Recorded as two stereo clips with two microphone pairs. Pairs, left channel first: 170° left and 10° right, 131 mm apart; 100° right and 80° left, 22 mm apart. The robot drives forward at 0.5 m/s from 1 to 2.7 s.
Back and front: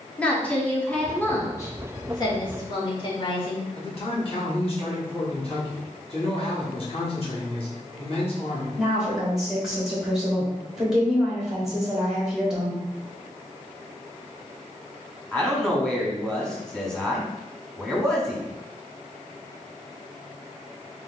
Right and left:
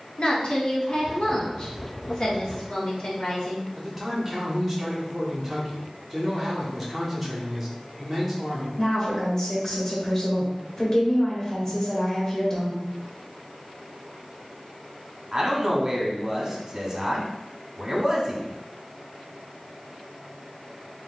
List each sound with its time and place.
0.2 s a woman speaking: 110° right, 1.3 m; by 3.6 s 145° right, 1.7 m
3.8 s a man speaking: 175° left, 1.3 m
8.8 s a woman speaking: 95° right, 1.5 m
15.3 s a man speaking: 90° left, 1.1 m